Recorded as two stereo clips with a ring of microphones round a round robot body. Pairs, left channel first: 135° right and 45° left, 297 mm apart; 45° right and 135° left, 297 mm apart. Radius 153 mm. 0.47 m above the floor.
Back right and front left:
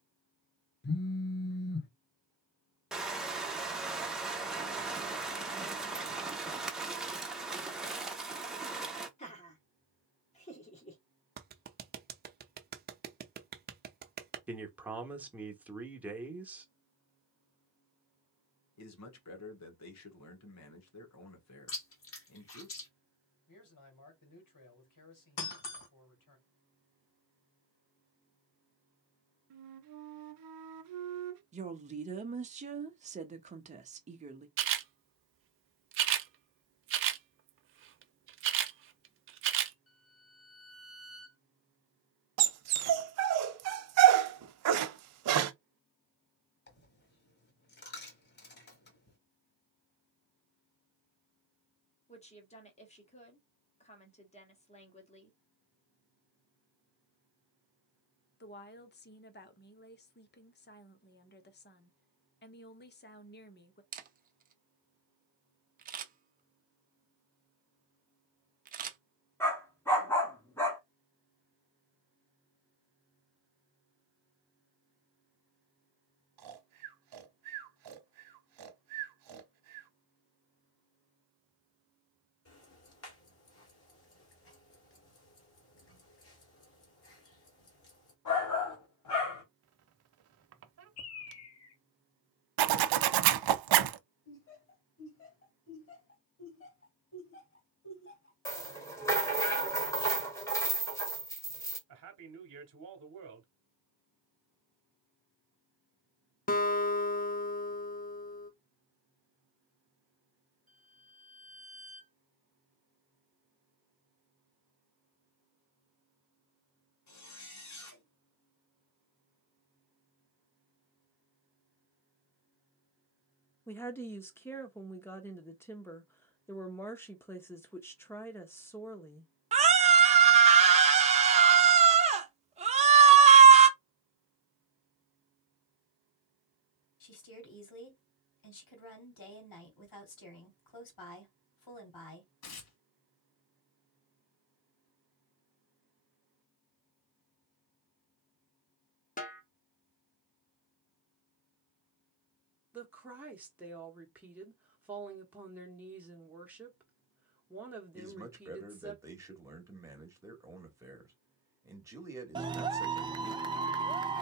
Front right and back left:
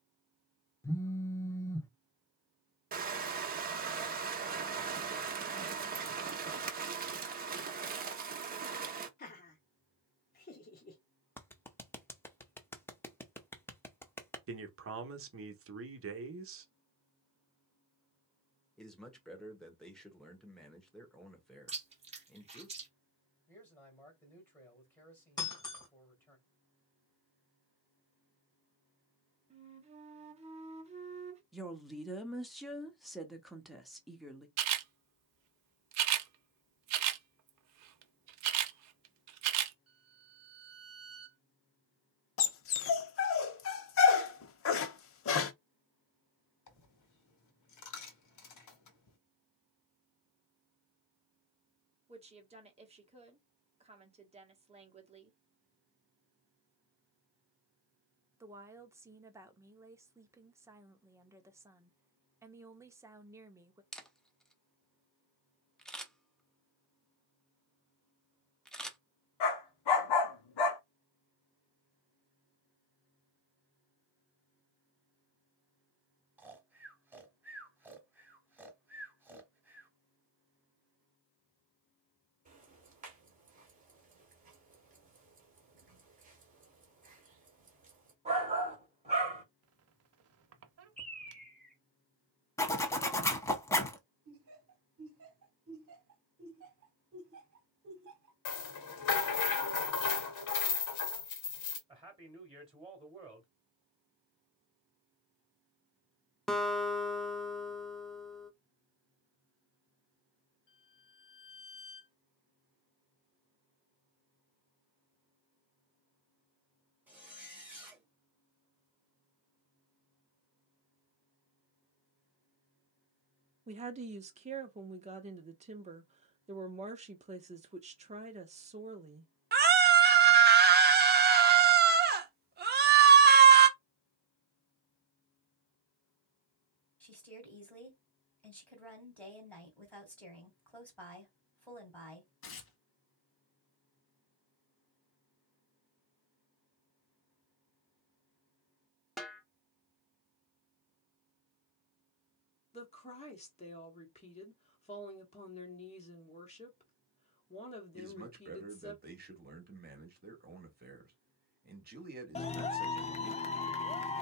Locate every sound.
0.8 s a phone buzzing: 120° right, 0.6 m
2.9 s crushing: 130° left, 0.9 m
9.2 s laughter: 80° right, 1.0 m
11.4 s a clap: 30° left, 0.7 m
14.5 s a man speaking: 130° left, 1.0 m
18.8 s a man speaking: 135° right, 1.3 m
21.7 s chewing: 160° right, 2 m
23.5 s a man speaking: 130° right, 2.5 m
25.4 s breaking glass: 120° right, 2.5 m
29.5 s a flute: 65° left, 0.7 m
31.5 s a woman speaking: 45° left, 0.8 m
34.6 s a camera shutter: 95° left, 0.6 m
39.9 s a violin: straight behind, 1.2 m
42.4 s a dog barking: 5° left, 0.6 m
46.7 s a dropped coin: 80° right, 1.3 m
52.1 s a woman speaking: straight behind, 1.4 m
58.4 s a woman speaking: 150° right, 0.8 m
63.9 s a camera shutter: 40° left, 0.8 m
69.4 s a dog barking: 50° right, 1.1 m
76.4 s snoring: 50° left, 1.0 m
82.5 s ticking: 165° right, 2 m
88.2 s a shout: 155° right, 1.9 m
89.6 s a squeak: 90° left, 0.7 m
91.0 s a bird: 130° right, 1.9 m
92.6 s a zipper: 35° left, 0.5 m
94.2 s laughter: straight behind, 2 m
98.5 s a rattle: 55° right, 1.5 m
101.9 s a man speaking: 65° left, 1.2 m
106.5 s a guitar: 130° right, 0.6 m
110.7 s a violin: 60° right, 1.2 m
117.1 s a zipper: 140° right, 2.5 m
123.7 s a woman speaking: 155° left, 0.7 m
129.5 s a scream: 100° left, 0.9 m
137.0 s a woman speaking: 130° right, 2.5 m
142.4 s tearing paper: 95° right, 1.1 m
149.2 s a snare drum: 135° right, 1.2 m
152.7 s a woman speaking: 30° right, 1.2 m
157.9 s a man speaking: 115° left, 1.4 m
162.3 s a clap: 10° right, 0.5 m